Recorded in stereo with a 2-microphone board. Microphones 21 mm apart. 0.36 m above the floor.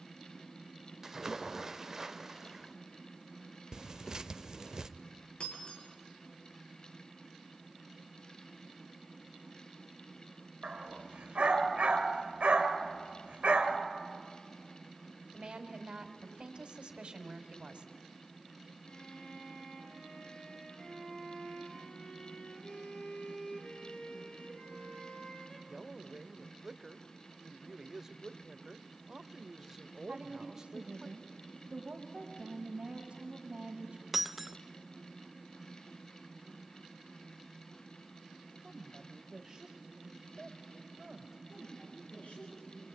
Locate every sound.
1.0 s a splash: 20° right (ahead or behind), 1.0 m
3.7 s tearing paper: 30° right (ahead or behind), 0.9 m
5.4 s breaking glass: 55° left (ahead or behind), 4 m
10.6 s a dog barking: 80° right, 2.5 m
15.3 s a woman speaking: 55° right (ahead or behind), 2.5 m
18.8 s a violin: 70° left (ahead or behind), 4 m
25.7 s a man speaking: 20° right (ahead or behind), 1.0 m
30.1 s a woman speaking: 55° right (ahead or behind), 2 m
34.1 s breaking glass: 10° right (ahead or behind), 0.7 m
38.6 s a woman speaking: 20° right (ahead or behind), 1.6 m
41.5 s a woman speaking: 70° left (ahead or behind), 8.5 m